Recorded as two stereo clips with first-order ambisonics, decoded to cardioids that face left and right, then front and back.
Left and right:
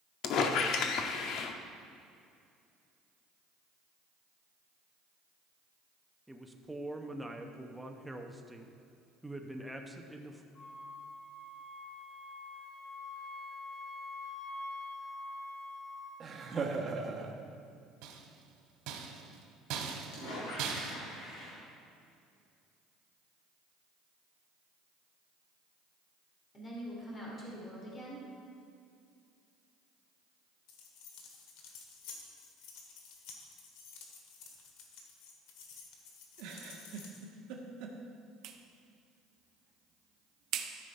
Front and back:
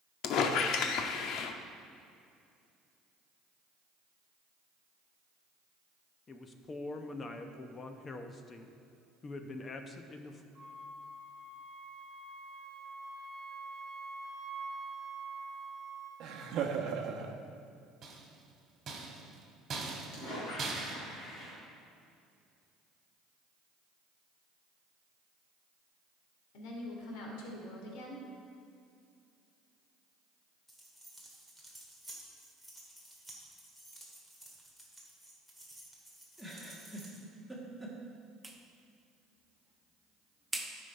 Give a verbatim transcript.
It was poor, maniacal von Harrelstein, who had been absent in the... And then you will come out into the world again?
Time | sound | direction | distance
0.2 | a squeak | 45° left | 0.6 m
6.3 | a man speaking | 5° right | 0.5 m
10.6 | a flute | 125° left | 1.3 m
16.2 | laughter | 155° right | 0.8 m
18.0 | a rattle | 115° right | 1.3 m
20.1 | a squeak | 55° left | 3.5 m
26.5 | a woman speaking | 20° left | 1.9 m
30.7 | keys jangling | 85° left | 1.4 m
36.4 | a giggle | 85° right | 1.3 m
38.4 | a clap | 90° right | 0.7 m